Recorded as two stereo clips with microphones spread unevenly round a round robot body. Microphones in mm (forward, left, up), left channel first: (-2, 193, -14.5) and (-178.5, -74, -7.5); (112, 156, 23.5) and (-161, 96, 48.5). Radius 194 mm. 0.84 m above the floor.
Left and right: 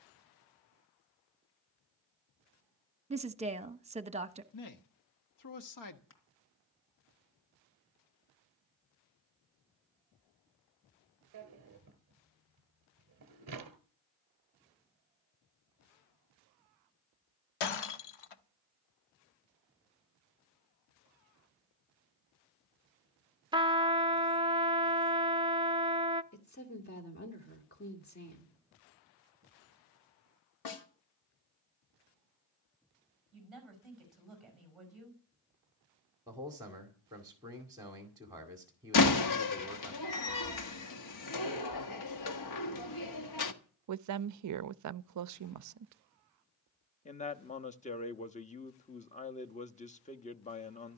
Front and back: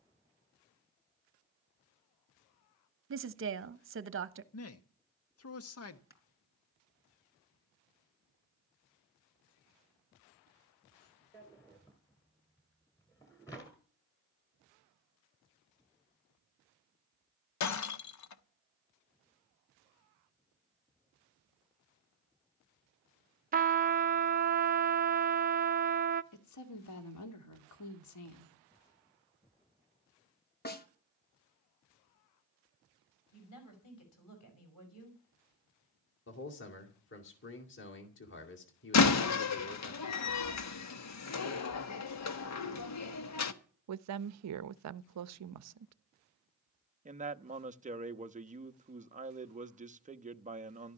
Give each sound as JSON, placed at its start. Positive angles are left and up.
{"t": 3.1, "sound": "a woman speaking", "azimuth_deg": 175, "distance_m": 1.1}
{"t": 4.5, "sound": "a man speaking", "azimuth_deg": 30, "distance_m": 1.2}
{"t": 6.1, "sound": "crushing", "azimuth_deg": 70, "distance_m": 3.5}
{"t": 11.3, "sound": "a drawer", "azimuth_deg": -70, "distance_m": 1.7}
{"t": 17.6, "sound": "breaking glass", "azimuth_deg": 35, "distance_m": 1.1}
{"t": 23.5, "sound": "a trumpet", "azimuth_deg": 175, "distance_m": 0.7}
{"t": 26.3, "sound": "a woman speaking", "azimuth_deg": -10, "distance_m": 2.5}
{"t": 30.6, "sound": "a snare drum", "azimuth_deg": 65, "distance_m": 2.5}
{"t": 33.3, "sound": "a woman speaking", "azimuth_deg": -35, "distance_m": 5.5}
{"t": 36.3, "sound": "a man speaking", "azimuth_deg": -40, "distance_m": 2.0}
{"t": 38.9, "sound": "a door slam", "azimuth_deg": 25, "distance_m": 1.2}
{"t": 43.9, "sound": "a woman speaking", "azimuth_deg": -145, "distance_m": 0.5}
{"t": 47.0, "sound": "a man speaking", "azimuth_deg": 125, "distance_m": 1.1}